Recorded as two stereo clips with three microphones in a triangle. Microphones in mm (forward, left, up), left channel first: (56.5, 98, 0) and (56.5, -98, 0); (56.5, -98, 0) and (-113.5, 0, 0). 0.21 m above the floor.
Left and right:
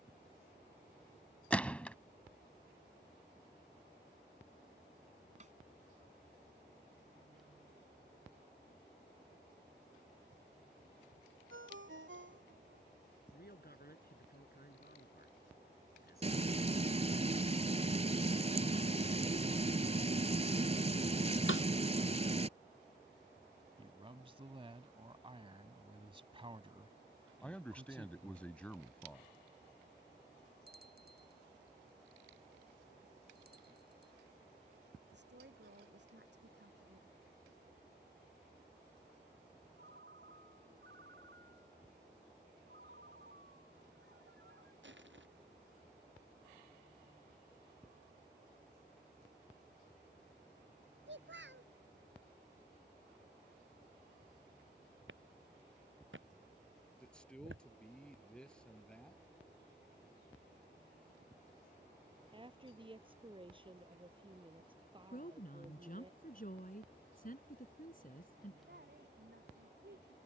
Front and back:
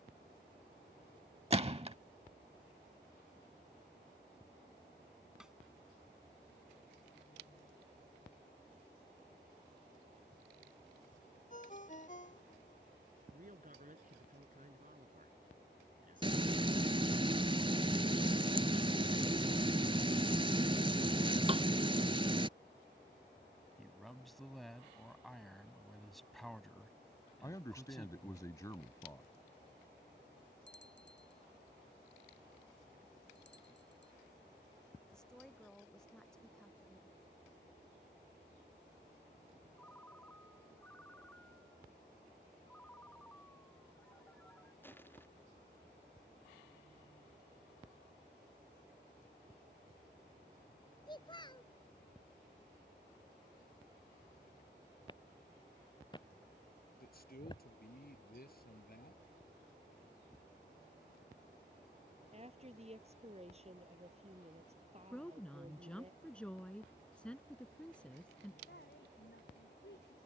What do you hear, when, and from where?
1.5 s a gunshot: 165° left
5.4 s a snare drum: 125° right
11.5 s a ringtone: 80° right
13.3 s a man speaking: 110° left
16.2 s frying: 145° right
21.5 s a snare drum: 90° left
23.8 s a man speaking: 120° right
27.4 s a man speaking: 15° left
30.7 s a bell: 55° right
35.1 s a woman speaking: 115° right
39.8 s a ringtone: 110° right
44.8 s crushing: 110° right
51.1 s a child speaking: 95° right
55.1 s a clap: 95° right
57.0 s a man speaking: 5° left
62.3 s a woman speaking: 155° right
65.1 s a woman speaking: 55° left
68.7 s a woman speaking: 60° right